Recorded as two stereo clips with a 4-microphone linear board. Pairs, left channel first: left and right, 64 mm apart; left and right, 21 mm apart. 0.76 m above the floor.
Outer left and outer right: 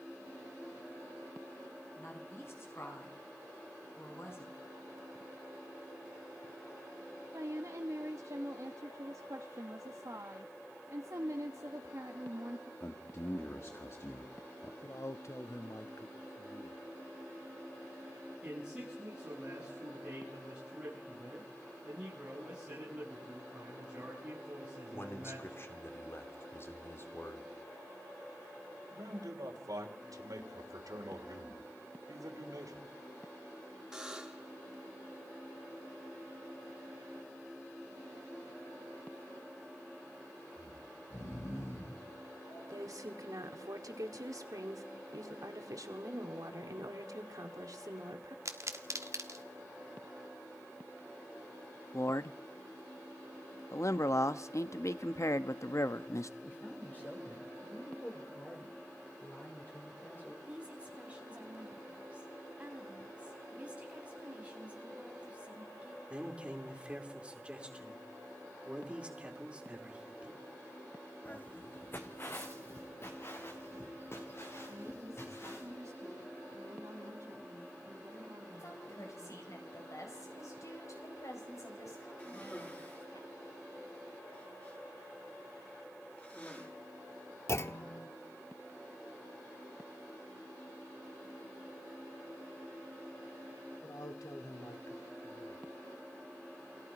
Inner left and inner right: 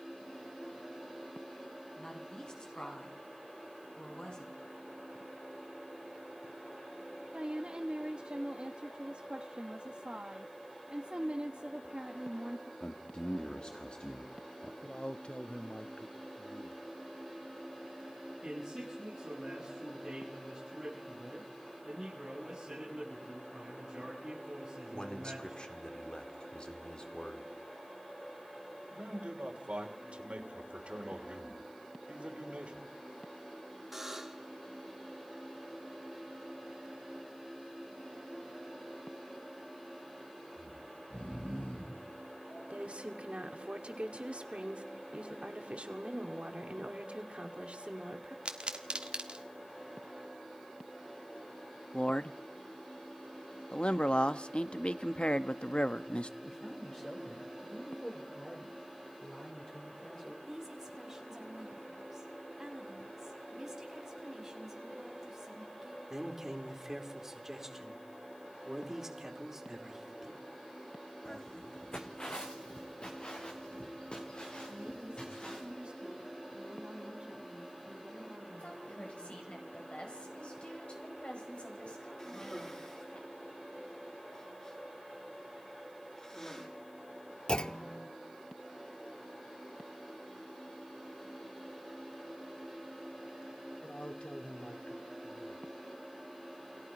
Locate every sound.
2.0 s a woman speaking: 45° left (ahead or behind), 6 m
7.3 s a woman speaking: 55° right (ahead or behind), 0.8 m
12.8 s a man speaking: 50° left (ahead or behind), 1.7 m
14.8 s a man speaking: 50° left (ahead or behind), 0.7 m
18.4 s a man speaking: 20° right (ahead or behind), 8 m
24.9 s a man speaking: 40° left (ahead or behind), 2.0 m
28.9 s a man speaking: 70° right (ahead or behind), 3 m
33.9 s a buzzer: 10° right (ahead or behind), 1.8 m
40.6 s snoring: 75° left (ahead or behind), 8.5 m
42.7 s a woman speaking: 70° right (ahead or behind), 1.8 m
48.5 s a pop: 55° right (ahead or behind), 1.6 m
51.9 s a man speaking: 55° left (ahead or behind), 0.7 m
56.4 s a man speaking: 30° left (ahead or behind), 3 m
60.5 s a woman speaking: 20° right (ahead or behind), 4 m
66.1 s a man speaking: 20° right (ahead or behind), 2.5 m
71.2 s footsteps: 25° left (ahead or behind), 1.6 m; by 75.7 s 45° left (ahead or behind), 7 m
74.7 s a woman speaking: 55° right (ahead or behind), 8.5 m
78.6 s a woman speaking: 55° left (ahead or behind), 5 m
82.2 s a cough: 35° left (ahead or behind), 9 m
87.5 s a clunk: 45° left (ahead or behind), 0.7 m
93.8 s a man speaking: 70° left (ahead or behind), 1.7 m